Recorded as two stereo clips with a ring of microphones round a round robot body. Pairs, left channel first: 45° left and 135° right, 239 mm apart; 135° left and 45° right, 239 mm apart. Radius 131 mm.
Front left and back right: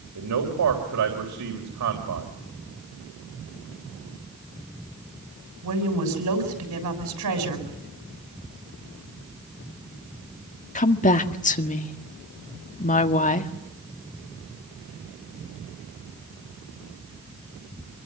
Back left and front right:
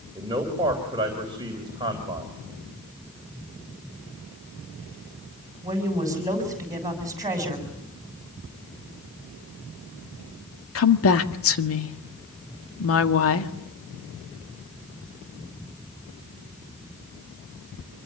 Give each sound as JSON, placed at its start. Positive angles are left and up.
{"t": 0.1, "sound": "a man speaking", "azimuth_deg": -115, "distance_m": 4.0}
{"t": 5.6, "sound": "a woman speaking", "azimuth_deg": -120, "distance_m": 7.5}
{"t": 10.8, "sound": "a woman speaking", "azimuth_deg": 105, "distance_m": 1.6}